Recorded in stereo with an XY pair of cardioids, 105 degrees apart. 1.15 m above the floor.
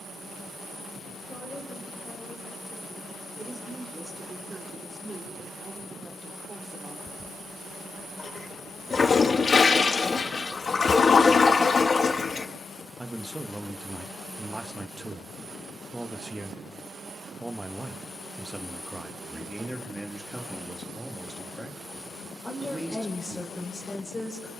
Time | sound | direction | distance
1.2 | a woman speaking | 25° left | 5.5 m
3.4 | a woman speaking | 25° right | 3.5 m
7.1 | a toilet flushing | 35° left | 1.2 m
13.0 | a man speaking | 10° right | 1.4 m
19.3 | a man speaking | 10° right | 2.5 m
22.4 | a woman speaking | 25° left | 5.5 m